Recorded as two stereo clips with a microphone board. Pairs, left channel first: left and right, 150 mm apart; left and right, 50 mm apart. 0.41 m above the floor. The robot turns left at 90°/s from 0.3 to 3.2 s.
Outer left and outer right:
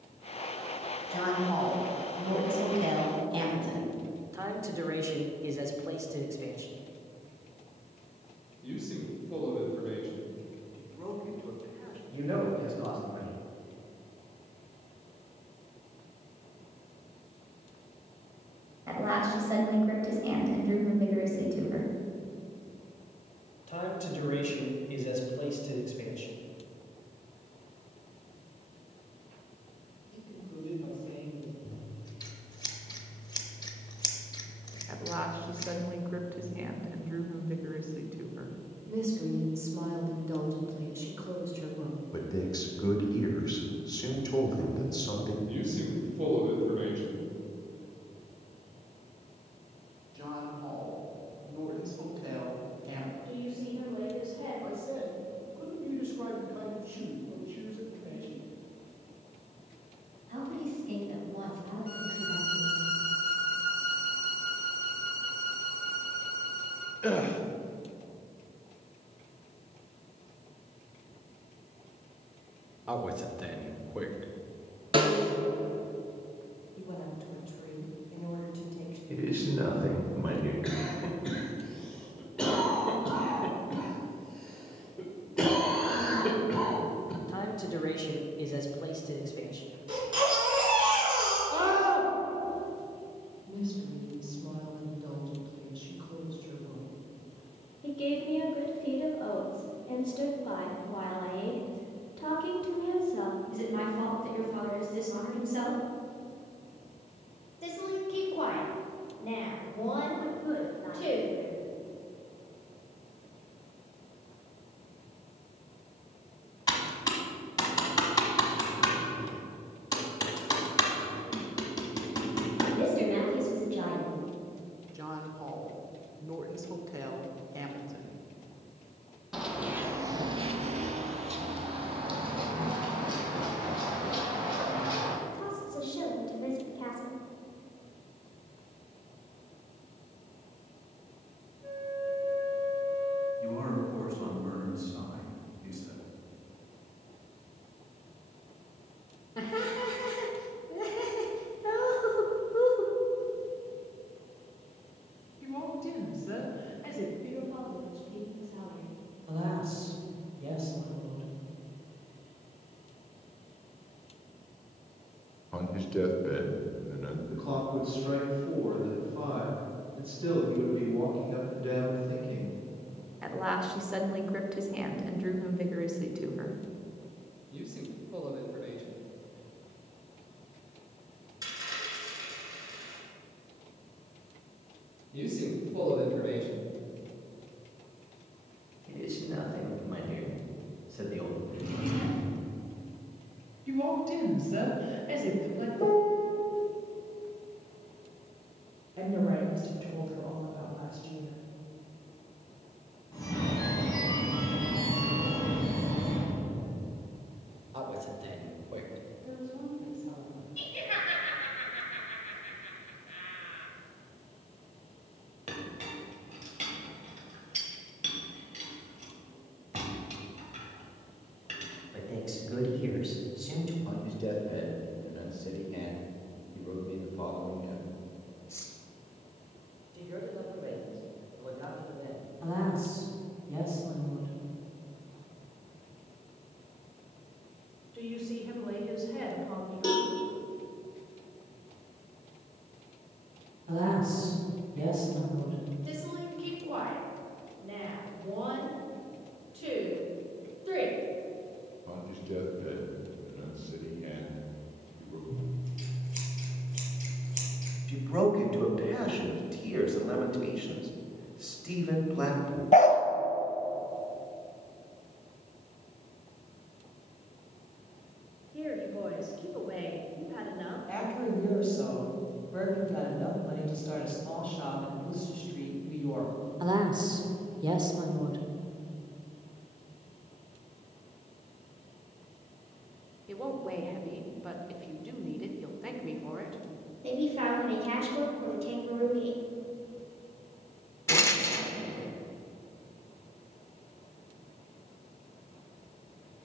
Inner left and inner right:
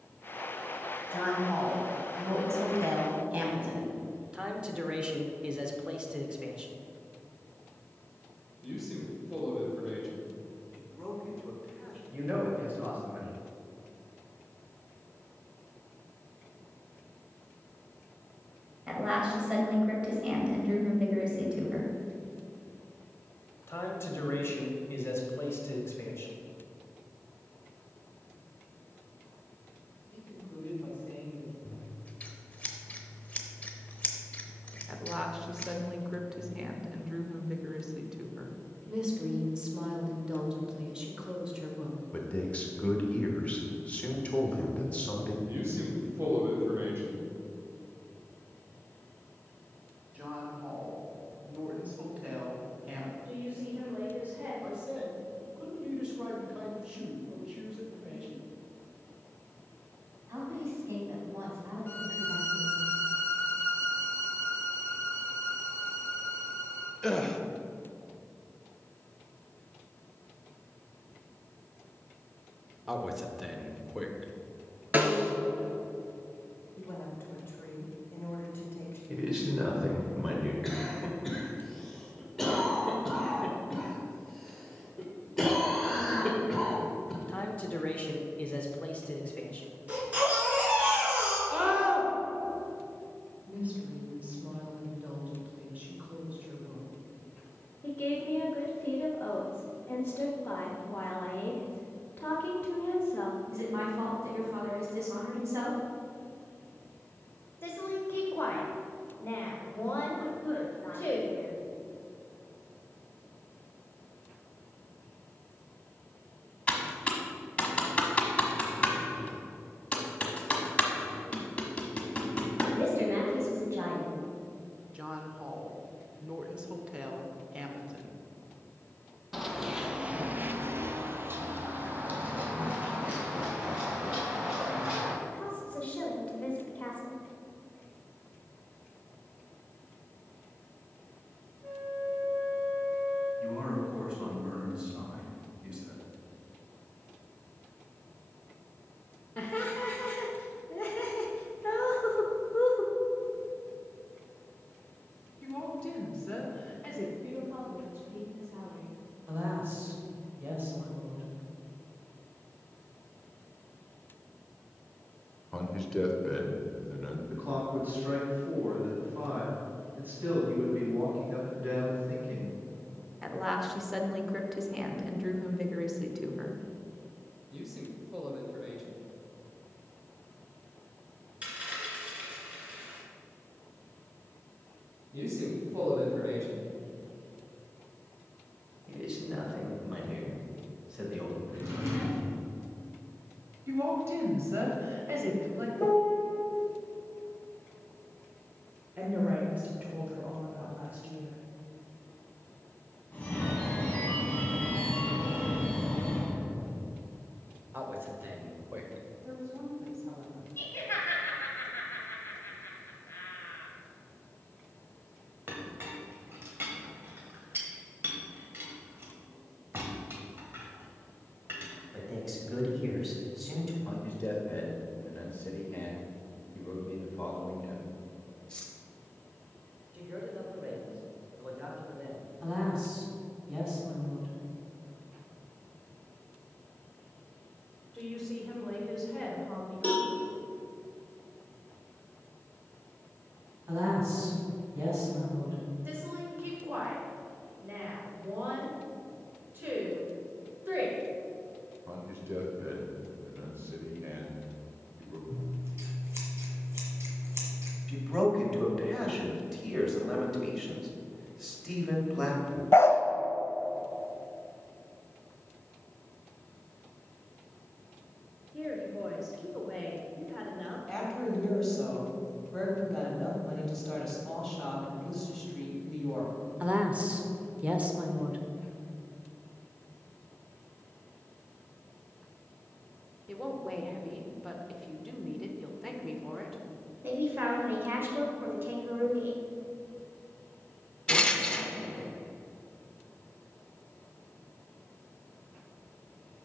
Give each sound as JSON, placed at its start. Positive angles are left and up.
{"t": 1.1, "sound": "a woman speaking", "azimuth_deg": 45, "distance_m": 2.0}
{"t": 4.3, "sound": "a man speaking", "side_deg": -20, "distance_m": 0.9}
{"t": 8.6, "sound": "a man speaking", "side_deg": -5, "distance_m": 2.0}
{"t": 10.7, "sound": "a man speaking", "side_deg": -10, "distance_m": 1.3}
{"t": 12.1, "sound": "a man speaking", "side_deg": -35, "distance_m": 2.0}
{"t": 18.9, "sound": "a woman speaking", "side_deg": -20, "distance_m": 1.9}
{"t": 23.7, "sound": "a man speaking", "side_deg": 50, "distance_m": 1.5}
{"t": 30.1, "sound": "a man speaking", "side_deg": 35, "distance_m": 2.5}
{"t": 31.6, "sound": "scissors", "side_deg": 30, "distance_m": 0.8}
{"t": 34.9, "sound": "a woman speaking", "side_deg": -15, "distance_m": 0.8}
{"t": 38.9, "sound": "a woman speaking", "side_deg": -15, "distance_m": 1.3}
{"t": 42.1, "sound": "a man speaking", "side_deg": 25, "distance_m": 1.2}
{"t": 45.5, "sound": "a man speaking", "side_deg": -55, "distance_m": 2.0}
{"t": 50.1, "sound": "a woman speaking", "side_deg": -30, "distance_m": 2.5}
{"t": 53.2, "sound": "a woman speaking", "side_deg": -35, "distance_m": 1.4}
{"t": 54.6, "sound": "a man speaking", "side_deg": -15, "distance_m": 2.0}
{"t": 60.3, "sound": "a woman speaking", "side_deg": -60, "distance_m": 2.5}
{"t": 61.9, "sound": "a violin", "side_deg": 35, "distance_m": 1.2}
{"t": 67.0, "sound": "a gasp", "side_deg": 10, "distance_m": 0.7}
{"t": 72.9, "sound": "a man speaking", "side_deg": -5, "distance_m": 0.8}
{"t": 74.9, "sound": "a snare drum", "side_deg": -35, "distance_m": 1.2}
{"t": 76.8, "sound": "a woman speaking", "side_deg": 40, "distance_m": 1.2}
{"t": 79.1, "sound": "a man speaking", "side_deg": -15, "distance_m": 1.1}
{"t": 80.6, "sound": "a cough", "side_deg": 5, "distance_m": 1.7}
{"t": 87.3, "sound": "a man speaking", "side_deg": 25, "distance_m": 0.8}
{"t": 89.9, "sound": "a baby crying", "side_deg": -30, "distance_m": 2.5}
{"t": 91.5, "sound": "a scream", "side_deg": -25, "distance_m": 1.2}
{"t": 93.5, "sound": "a woman speaking", "side_deg": -30, "distance_m": 1.8}
{"t": 97.8, "sound": "a woman speaking", "side_deg": 35, "distance_m": 1.0}
{"t": 103.5, "sound": "a woman speaking", "side_deg": -65, "distance_m": 3.0}
{"t": 107.6, "sound": "a woman speaking", "side_deg": 45, "distance_m": 1.6}
{"t": 110.2, "sound": "a woman speaking", "side_deg": 20, "distance_m": 1.9}
{"t": 116.7, "sound": "typing on a keyboard", "side_deg": 25, "distance_m": 1.1}
{"t": 122.7, "sound": "a woman speaking", "side_deg": -60, "distance_m": 3.0}
{"t": 124.9, "sound": "a woman speaking", "side_deg": -20, "distance_m": 0.9}
{"t": 129.3, "sound": "running footsteps", "side_deg": -5, "distance_m": 0.9}
{"t": 135.2, "sound": "a woman speaking", "side_deg": 25, "distance_m": 1.4}
{"t": 141.6, "sound": "a flute", "side_deg": 5, "distance_m": 1.8}
{"t": 143.4, "sound": "a man speaking", "side_deg": -20, "distance_m": 2.5}
{"t": 149.4, "sound": "laughter", "side_deg": 25, "distance_m": 0.9}
{"t": 155.4, "sound": "a woman speaking", "side_deg": 20, "distance_m": 1.1}
{"t": 157.2, "sound": "a woman speaking", "side_deg": -50, "distance_m": 3.0}
{"t": 159.3, "sound": "a woman speaking", "side_deg": -40, "distance_m": 1.9}
{"t": 165.5, "sound": "a man speaking", "side_deg": 5, "distance_m": 1.0}
{"t": 167.3, "sound": "a man speaking", "side_deg": -35, "distance_m": 2.5}
{"t": 173.2, "sound": "a woman speaking", "side_deg": -5, "distance_m": 0.8}
{"t": 177.5, "sound": "a man speaking", "side_deg": -5, "distance_m": 1.5}
{"t": 181.4, "sound": "a dropped coin", "side_deg": -25, "distance_m": 2.5}
{"t": 185.1, "sound": "a man speaking", "side_deg": -65, "distance_m": 3.0}
{"t": 188.9, "sound": "a man speaking", "side_deg": -15, "distance_m": 2.0}
{"t": 191.5, "sound": "a drawer", "side_deg": -65, "distance_m": 3.0}
{"t": 193.7, "sound": "a woman speaking", "side_deg": -60, "distance_m": 1.7}
{"t": 195.8, "sound": "a piano", "side_deg": 30, "distance_m": 1.1}
{"t": 199.0, "sound": "a woman speaking", "side_deg": -35, "distance_m": 1.0}
{"t": 203.1, "sound": "a phone ringing", "side_deg": 25, "distance_m": 1.6}
{"t": 207.7, "sound": "a man speaking", "side_deg": -40, "distance_m": 1.1}
{"t": 209.2, "sound": "a woman speaking", "side_deg": -60, "distance_m": 2.0}
{"t": 210.6, "sound": "laughter", "side_deg": 50, "distance_m": 1.9}
{"t": 215.5, "sound": "a clink", "side_deg": -50, "distance_m": 1.4}
{"t": 221.9, "sound": "a man speaking", "side_deg": -5, "distance_m": 2.5}
{"t": 223.8, "sound": "a man speaking", "side_deg": 30, "distance_m": 1.0}
{"t": 228.5, "sound": "cutlery clinking", "side_deg": 20, "distance_m": 1.1}
{"t": 229.9, "sound": "a man speaking", "side_deg": -25, "distance_m": 1.7}
{"t": 232.4, "sound": "a woman speaking", "side_deg": -15, "distance_m": 2.5}
{"t": 237.9, "sound": "a woman speaking", "side_deg": 5, "distance_m": 1.3}
{"t": 239.8, "sound": "a cowbell", "side_deg": 30, "distance_m": 1.5}
{"t": 243.7, "sound": "a woman speaking", "side_deg": -65, "distance_m": 3.0}
{"t": 245.8, "sound": "a woman speaking", "side_deg": -45, "distance_m": 1.8}
{"t": 251.9, "sound": "a man speaking", "side_deg": -50, "distance_m": 1.4}
{"t": 255.3, "sound": "scissors", "side_deg": -60, "distance_m": 1.5}
{"t": 257.9, "sound": "a man speaking", "side_deg": -5, "distance_m": 1.8}
{"t": 262.7, "sound": "a dog barking", "side_deg": 55, "distance_m": 0.5}
{"t": 268.5, "sound": "a woman speaking", "side_deg": -5, "distance_m": 1.0}
{"t": 270.9, "sound": "a woman speaking", "side_deg": 10, "distance_m": 2.0}
{"t": 276.6, "sound": "a woman speaking", "side_deg": -30, "distance_m": 0.8}
{"t": 283.3, "sound": "a woman speaking", "side_deg": -5, "distance_m": 1.0}
{"t": 287.0, "sound": "a man speaking", "side_deg": -45, "distance_m": 1.6}
{"t": 291.1, "sound": "a rattle", "side_deg": 20, "distance_m": 0.6}